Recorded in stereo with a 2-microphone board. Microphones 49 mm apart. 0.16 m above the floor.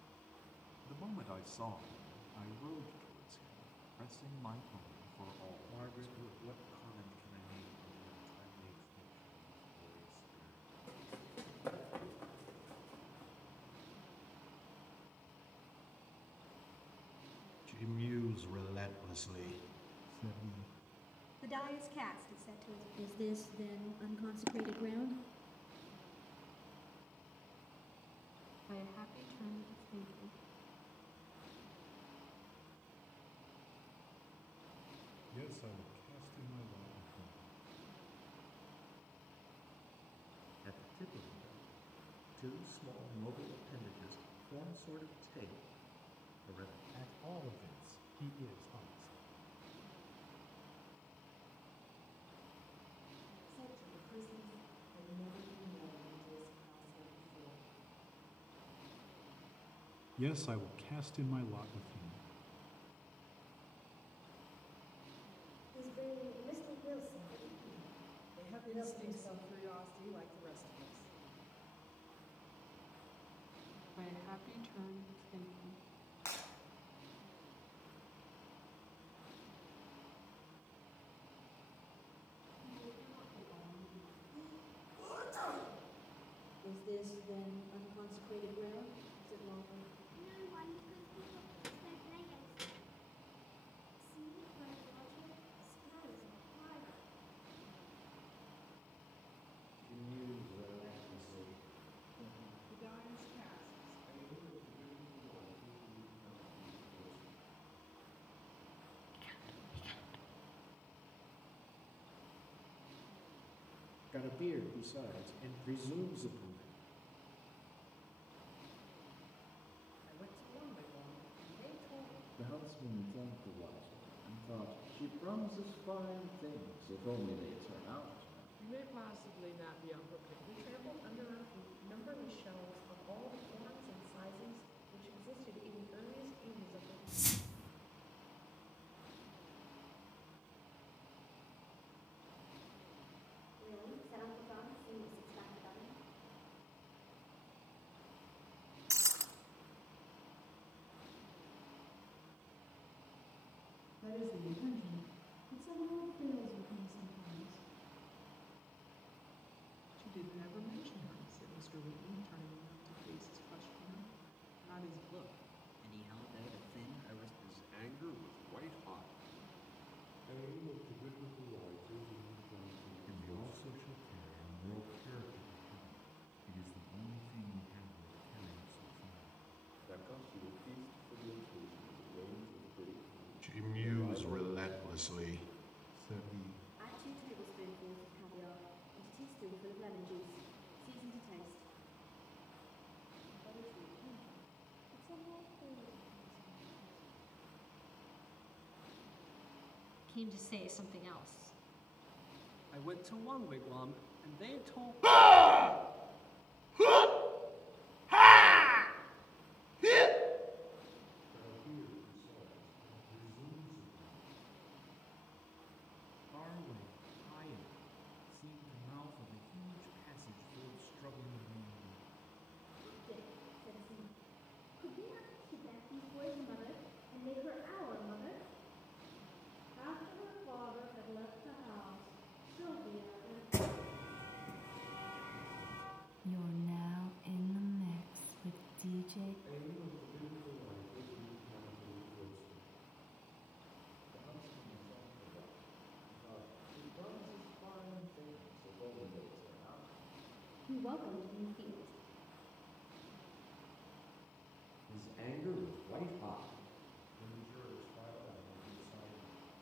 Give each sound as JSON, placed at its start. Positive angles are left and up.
{"t": 0.8, "sound": "a man speaking", "side_deg": 20, "distance_m": 1.2}
{"t": 5.7, "sound": "a man speaking", "side_deg": 60, "distance_m": 2.5}
{"t": 10.9, "sound": "running footsteps", "side_deg": 45, "distance_m": 2.5}
{"t": 17.7, "sound": "a man speaking", "side_deg": 20, "distance_m": 1.4}
{"t": 21.4, "sound": "a woman speaking", "side_deg": 20, "distance_m": 1.4}
{"t": 23.0, "sound": "a woman speaking", "side_deg": 0, "distance_m": 2.5}
{"t": 24.5, "sound": "a dropped coin", "side_deg": -35, "distance_m": 0.8}
{"t": 28.7, "sound": "a woman speaking", "side_deg": 35, "distance_m": 1.5}
{"t": 35.3, "sound": "a man speaking", "side_deg": 60, "distance_m": 3.0}
{"t": 40.6, "sound": "a man speaking", "side_deg": 50, "distance_m": 2.5}
{"t": 46.9, "sound": "a man speaking", "side_deg": -20, "distance_m": 1.0}
{"t": 53.5, "sound": "a woman speaking", "side_deg": 55, "distance_m": 8.5}
{"t": 60.2, "sound": "a man speaking", "side_deg": -10, "distance_m": 1.1}
{"t": 65.7, "sound": "a woman speaking", "side_deg": 80, "distance_m": 7.0}
{"t": 68.4, "sound": "a woman speaking", "side_deg": 10, "distance_m": 3.0}
{"t": 74.0, "sound": "a woman speaking", "side_deg": -10, "distance_m": 1.4}
{"t": 76.2, "sound": "breaking glass", "side_deg": 75, "distance_m": 6.5}
{"t": 82.6, "sound": "a woman speaking", "side_deg": 75, "distance_m": 8.0}
{"t": 84.3, "sound": "a sneeze", "side_deg": 80, "distance_m": 9.5}
{"t": 86.6, "sound": "a woman speaking", "side_deg": 75, "distance_m": 5.0}
{"t": 90.1, "sound": "a child speaking", "side_deg": -5, "distance_m": 1.4}
{"t": 94.0, "sound": "a woman speaking", "side_deg": 65, "distance_m": 4.0}
{"t": 99.8, "sound": "a man speaking", "side_deg": 25, "distance_m": 4.5}
{"t": 102.7, "sound": "a woman speaking", "side_deg": 20, "distance_m": 5.5}
{"t": 104.1, "sound": "a man speaking", "side_deg": 15, "distance_m": 7.5}
{"t": 109.1, "sound": "whispering", "side_deg": 25, "distance_m": 1.6}
{"t": 114.1, "sound": "a man speaking", "side_deg": 55, "distance_m": 3.5}
{"t": 120.1, "sound": "a man speaking", "side_deg": 65, "distance_m": 3.5}
{"t": 122.4, "sound": "a man speaking", "side_deg": 40, "distance_m": 2.5}
{"t": 128.6, "sound": "a woman speaking", "side_deg": 15, "distance_m": 2.5}
{"t": 130.5, "sound": "a woman speaking", "side_deg": 0, "distance_m": 3.5}
{"t": 137.1, "sound": "a whoosh", "side_deg": 5, "distance_m": 0.6}
{"t": 143.6, "sound": "a woman speaking", "side_deg": 75, "distance_m": 9.5}
{"t": 148.9, "sound": "breaking glass", "side_deg": -70, "distance_m": 1.6}
{"t": 154.0, "sound": "a woman speaking", "side_deg": 70, "distance_m": 7.5}
{"t": 160.0, "sound": "a woman speaking", "side_deg": 25, "distance_m": 1.6}
{"t": 165.1, "sound": "a man speaking", "side_deg": -5, "distance_m": 1.6}
{"t": 167.4, "sound": "a man speaking", "side_deg": 10, "distance_m": 1.9}
{"t": 170.3, "sound": "a man speaking", "side_deg": 70, "distance_m": 5.5}
{"t": 173.1, "sound": "a man speaking", "side_deg": 55, "distance_m": 3.0}
{"t": 179.8, "sound": "a man speaking", "side_deg": 5, "distance_m": 3.5}
{"t": 183.4, "sound": "a man speaking", "side_deg": -15, "distance_m": 1.4}
{"t": 186.8, "sound": "a woman speaking", "side_deg": -20, "distance_m": 2.0}
{"t": 193.4, "sound": "a woman speaking", "side_deg": 65, "distance_m": 5.5}
{"t": 200.1, "sound": "a woman speaking", "side_deg": 20, "distance_m": 1.7}
{"t": 202.7, "sound": "a man speaking", "side_deg": 10, "distance_m": 1.1}
{"t": 205.0, "sound": "a scream", "side_deg": -15, "distance_m": 1.7}
{"t": 211.3, "sound": "a man speaking", "side_deg": 80, "distance_m": 7.5}
{"t": 216.3, "sound": "a man speaking", "side_deg": 50, "distance_m": 2.5}
{"t": 222.8, "sound": "a woman speaking", "side_deg": 60, "distance_m": 3.5}
{"t": 229.8, "sound": "a woman speaking", "side_deg": 40, "distance_m": 5.5}
{"t": 233.5, "sound": "an alarm", "side_deg": 65, "distance_m": 4.5}
{"t": 236.2, "sound": "a woman speaking", "side_deg": -25, "distance_m": 1.4}
{"t": 239.4, "sound": "a man speaking", "side_deg": 80, "distance_m": 8.5}
{"t": 244.1, "sound": "a man speaking", "side_deg": 80, "distance_m": 8.5}
{"t": 250.7, "sound": "a woman speaking", "side_deg": 5, "distance_m": 3.5}
{"t": 254.9, "sound": "a man speaking", "side_deg": 70, "distance_m": 7.5}
{"t": 257.2, "sound": "a man speaking", "side_deg": 70, "distance_m": 4.5}